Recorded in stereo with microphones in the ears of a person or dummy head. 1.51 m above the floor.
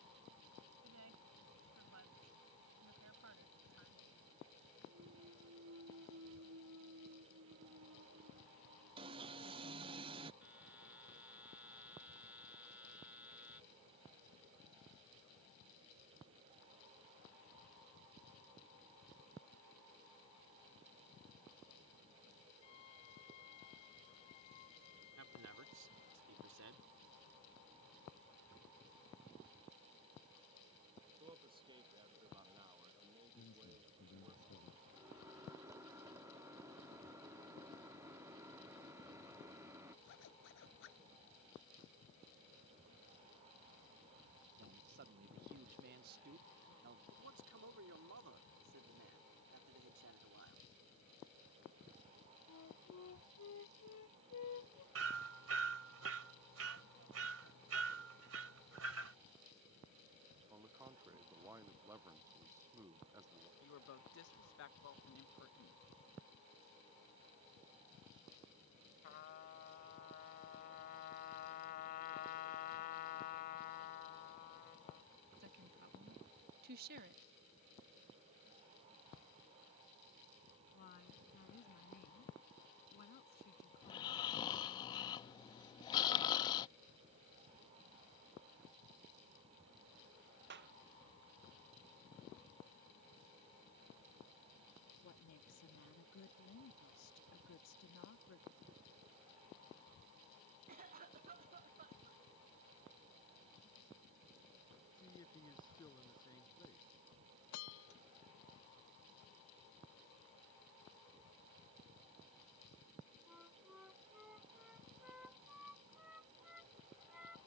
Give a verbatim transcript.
Captain Everts, speaker said. Philip escaped after about an hour and made his way to the workshop. Then suddenly the huge man stooped, held... "What's come over your mother?" said the man, after they had chatted a while. On the contrary, the line of leverance was smooth as the water. You are both disrespectful and impertinent. Second problem. To share it. Why, that is my name. What else should you call me? What makes a man a good linguist, a good stenographer? See if he is still in the same place.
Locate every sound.
0.8 s a woman speaking: 90° right; by 4.3 s 75° right (ahead or behind)
4.9 s a clunk: 85° right
9.0 s an alarm: 25° right (ahead or behind)
10.4 s a buzzer: 10° right (ahead or behind)
22.6 s a violin: 30° left (ahead or behind)
25.1 s a man speaking: 75° right (ahead or behind)
31.2 s a man speaking: 25° right (ahead or behind)
33.4 s a man speaking: 60° left (ahead or behind)
34.9 s a microwave: 15° right (ahead or behind)
40.0 s a zipper: 70° left (ahead or behind)
44.6 s a man speaking: 45° right (ahead or behind)
47.1 s a man speaking: 75° right (ahead or behind)
52.5 s a flute: 85° left
55.0 s hammering: 80° right
60.5 s a man speaking: 15° right (ahead or behind)
63.6 s a woman speaking: 70° left (ahead or behind)
69.0 s a trumpet: 50° left (ahead or behind)
75.4 s a woman speaking: 50° right (ahead or behind)
80.7 s a woman speaking: 50° left (ahead or behind)
83.8 s snoring: 25° left (ahead or behind)
90.5 s a clap: 60° right (ahead or behind)
95.0 s a woman speaking: 80° left
100.7 s a cough: 45° right (ahead or behind)
105.0 s a man speaking: 20° left (ahead or behind)
107.5 s a bell: 75° left (ahead or behind)
113.3 s a flute: 5° right (ahead or behind)